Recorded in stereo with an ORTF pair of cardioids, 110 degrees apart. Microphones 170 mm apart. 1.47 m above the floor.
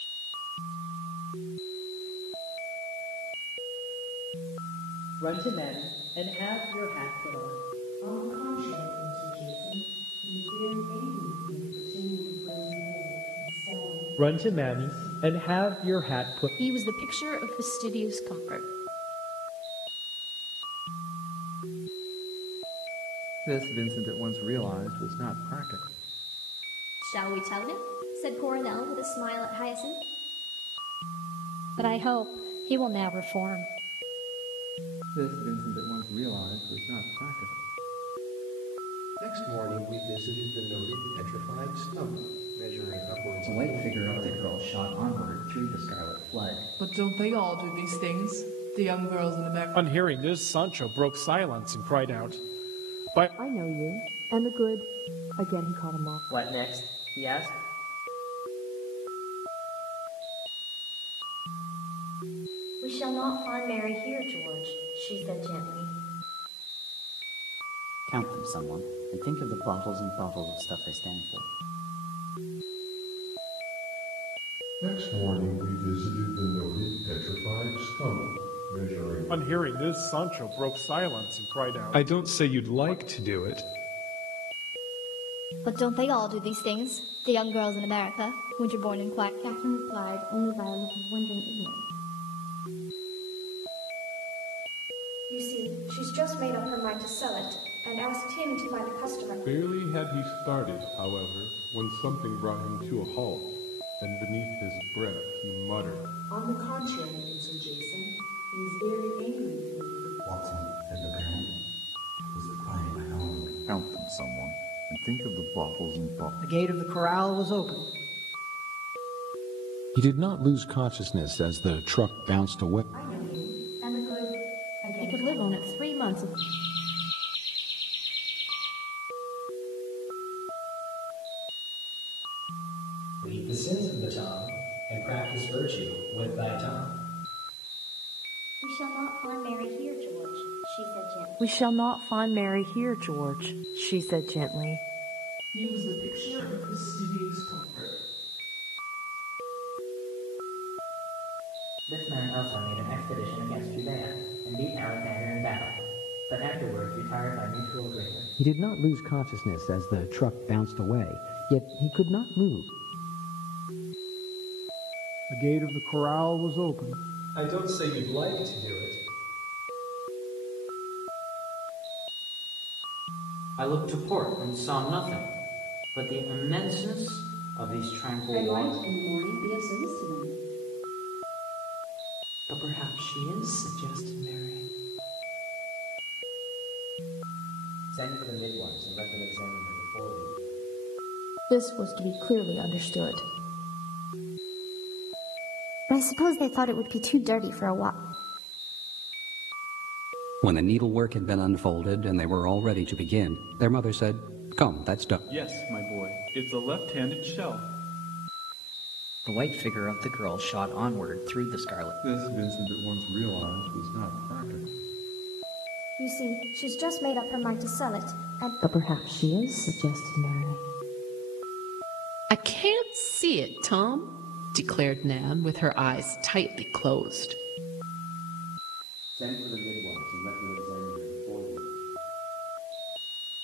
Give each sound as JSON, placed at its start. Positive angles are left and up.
{"t": 5.2, "sound": "a woman speaking", "azimuth_deg": 20, "distance_m": 2.5}
{"t": 8.0, "sound": "a woman speaking", "azimuth_deg": 65, "distance_m": 8.0}
{"t": 14.2, "sound": "a woman speaking", "azimuth_deg": 5, "distance_m": 1.1}
{"t": 16.6, "sound": "a woman speaking", "azimuth_deg": 5, "distance_m": 1.8}
{"t": 23.5, "sound": "a man speaking", "azimuth_deg": -10, "distance_m": 1.8}
{"t": 27.0, "sound": "a woman speaking", "azimuth_deg": 50, "distance_m": 1.5}
{"t": 31.8, "sound": "a woman speaking", "azimuth_deg": -40, "distance_m": 0.6}
{"t": 35.1, "sound": "a man speaking", "azimuth_deg": -70, "distance_m": 1.9}
{"t": 39.2, "sound": "a man speaking", "azimuth_deg": -60, "distance_m": 6.0}
{"t": 43.5, "sound": "a man speaking", "azimuth_deg": -65, "distance_m": 2.5}
{"t": 46.8, "sound": "a woman speaking", "azimuth_deg": -65, "distance_m": 1.7}
{"t": 49.8, "sound": "a man speaking", "azimuth_deg": -60, "distance_m": 0.6}
{"t": 53.4, "sound": "a woman speaking", "azimuth_deg": -20, "distance_m": 0.6}
{"t": 56.3, "sound": "a man speaking", "azimuth_deg": 20, "distance_m": 2.5}
{"t": 62.8, "sound": "a woman speaking", "azimuth_deg": 5, "distance_m": 6.0}
{"t": 68.1, "sound": "a man speaking", "azimuth_deg": -30, "distance_m": 1.4}
{"t": 74.8, "sound": "a man speaking", "azimuth_deg": 0, "distance_m": 6.5}
{"t": 79.3, "sound": "a man speaking", "azimuth_deg": 15, "distance_m": 1.2}
{"t": 81.9, "sound": "a man speaking", "azimuth_deg": 55, "distance_m": 0.8}
{"t": 85.7, "sound": "a woman speaking", "azimuth_deg": 35, "distance_m": 0.8}
{"t": 89.4, "sound": "a woman speaking", "azimuth_deg": 30, "distance_m": 1.8}
{"t": 95.3, "sound": "a woman speaking", "azimuth_deg": -60, "distance_m": 5.5}
{"t": 99.5, "sound": "a man speaking", "azimuth_deg": 70, "distance_m": 1.4}
{"t": 106.3, "sound": "a woman speaking", "azimuth_deg": 25, "distance_m": 7.5}
{"t": 110.2, "sound": "a man speaking", "azimuth_deg": -20, "distance_m": 9.0}
{"t": 113.7, "sound": "a man speaking", "azimuth_deg": -15, "distance_m": 1.3}
{"t": 116.4, "sound": "a man speaking", "azimuth_deg": 0, "distance_m": 2.5}
{"t": 120.0, "sound": "a man speaking", "azimuth_deg": -30, "distance_m": 0.6}
{"t": 122.9, "sound": "a woman speaking", "azimuth_deg": 15, "distance_m": 8.5}
{"t": 125.0, "sound": "a woman speaking", "azimuth_deg": 45, "distance_m": 1.6}
{"t": 126.4, "sound": "laughter", "azimuth_deg": 25, "distance_m": 4.5}
{"t": 133.2, "sound": "a man speaking", "azimuth_deg": 35, "distance_m": 8.0}
{"t": 138.6, "sound": "a woman speaking", "azimuth_deg": -40, "distance_m": 4.0}
{"t": 141.4, "sound": "a woman speaking", "azimuth_deg": -15, "distance_m": 0.6}
{"t": 145.5, "sound": "a woman speaking", "azimuth_deg": 15, "distance_m": 9.5}
{"t": 151.9, "sound": "a man speaking", "azimuth_deg": -35, "distance_m": 5.0}
{"t": 158.4, "sound": "a man speaking", "azimuth_deg": 45, "distance_m": 0.5}
{"t": 165.3, "sound": "a man speaking", "azimuth_deg": -5, "distance_m": 0.5}
{"t": 167.4, "sound": "a man speaking", "azimuth_deg": -25, "distance_m": 6.5}
{"t": 173.6, "sound": "a man speaking", "azimuth_deg": -10, "distance_m": 5.0}
{"t": 178.3, "sound": "a woman speaking", "azimuth_deg": -55, "distance_m": 3.5}
{"t": 182.5, "sound": "a woman speaking", "azimuth_deg": 5, "distance_m": 5.5}
{"t": 187.9, "sound": "a man speaking", "azimuth_deg": 25, "distance_m": 6.0}
{"t": 191.5, "sound": "a woman speaking", "azimuth_deg": 25, "distance_m": 1.8}
{"t": 195.9, "sound": "a woman speaking", "azimuth_deg": 20, "distance_m": 0.8}
{"t": 200.4, "sound": "a man speaking", "azimuth_deg": -50, "distance_m": 0.5}
{"t": 205.3, "sound": "a man speaking", "azimuth_deg": -10, "distance_m": 2.0}
{"t": 209.3, "sound": "a man speaking", "azimuth_deg": 0, "distance_m": 1.5}
{"t": 212.0, "sound": "a man speaking", "azimuth_deg": -60, "distance_m": 3.5}
{"t": 216.0, "sound": "a woman speaking", "azimuth_deg": 20, "distance_m": 1.9}
{"t": 218.6, "sound": "a woman speaking", "azimuth_deg": 25, "distance_m": 1.2}
{"t": 222.3, "sound": "a woman speaking", "azimuth_deg": -50, "distance_m": 0.7}
{"t": 229.2, "sound": "a man speaking", "azimuth_deg": -30, "distance_m": 4.0}